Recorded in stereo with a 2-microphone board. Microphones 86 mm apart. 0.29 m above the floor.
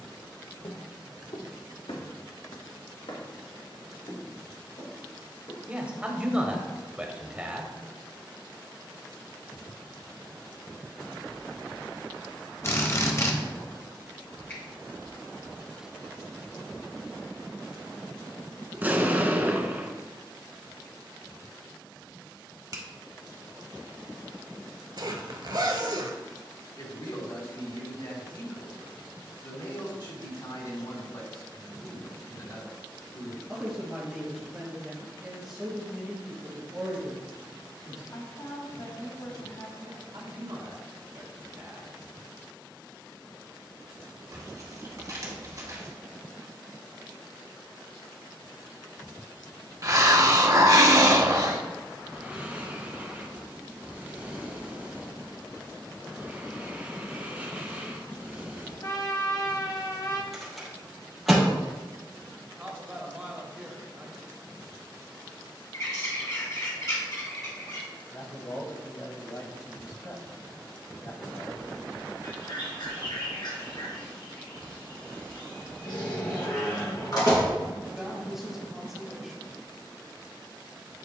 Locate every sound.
0.6 s footsteps: 65° left (ahead or behind), 1.4 m; by 5.6 s 55° left (ahead or behind), 3.5 m
5.7 s a man speaking: 15° right (ahead or behind), 0.9 m
12.6 s a drill: 35° left (ahead or behind), 0.9 m
14.5 s a finger snap: 20° left (ahead or behind), 2.5 m
18.7 s an explosion: 20° right (ahead or behind), 0.7 m
22.7 s a finger snap: 45° right (ahead or behind), 1.0 m
25.0 s a zipper: 55° right (ahead or behind), 0.8 m
26.8 s a man speaking: 60° left (ahead or behind), 3 m
33.5 s a woman speaking: 5° right (ahead or behind), 1.5 m
38.1 s a woman speaking: 50° left (ahead or behind), 1.7 m
39.8 s a man speaking: 55° right (ahead or behind), 2 m
44.3 s tearing paper: 40° right (ahead or behind), 2.5 m
49.8 s a hiss: 40° right (ahead or behind), 0.7 m
52.0 s breathing: 20° right (ahead or behind), 1.4 m
58.8 s a trumpet: 50° left (ahead or behind), 0.8 m
60.3 s a rattle: centre (ahead or behind), 2.5 m
62.6 s a man speaking: 15° right (ahead or behind), 1.0 m
65.7 s a bird: 40° left (ahead or behind), 1.8 m
68.1 s a man speaking: 40° left (ahead or behind), 1.2 m
72.2 s a bird: 60° left (ahead or behind), 2 m
75.8 s a door slam: 50° left (ahead or behind), 2.5 m
77.9 s a woman speaking: 5° right (ahead or behind), 1.5 m